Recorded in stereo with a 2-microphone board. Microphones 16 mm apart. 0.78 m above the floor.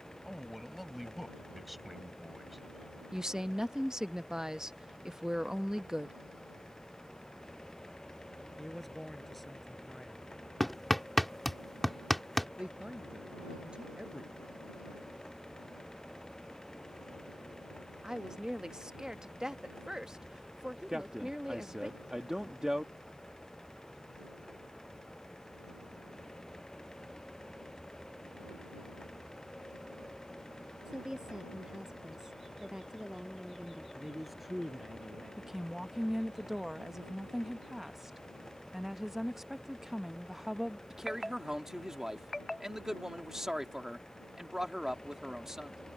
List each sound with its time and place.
0.2 s a man speaking: 5° right (ahead or behind)
3.1 s a woman speaking: 35° right (ahead or behind)
8.6 s a man speaking: 5° left (ahead or behind)
10.6 s hammering: 5° left (ahead or behind)
12.6 s a man speaking: 80° right
18.0 s a woman speaking: 35° right (ahead or behind)
20.9 s a man speaking: 40° right (ahead or behind)
30.9 s a woman speaking: 40° right (ahead or behind)
34.0 s a man speaking: 5° right (ahead or behind)
35.4 s a woman speaking: 15° right (ahead or behind)
40.9 s a man speaking: 30° right (ahead or behind)